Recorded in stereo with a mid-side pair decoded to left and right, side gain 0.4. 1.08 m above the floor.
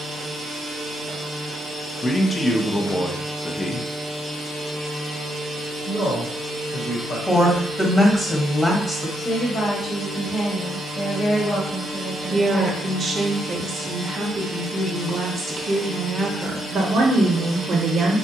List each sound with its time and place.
2.0 s a man speaking: 25° left, 0.7 m
5.8 s a man speaking: 65° left, 1.2 m
7.3 s a woman speaking: 20° left, 1.3 m
9.2 s a woman speaking: 55° left, 1.2 m
12.3 s a woman speaking: 35° right, 0.7 m
16.7 s a woman speaking: 60° right, 0.7 m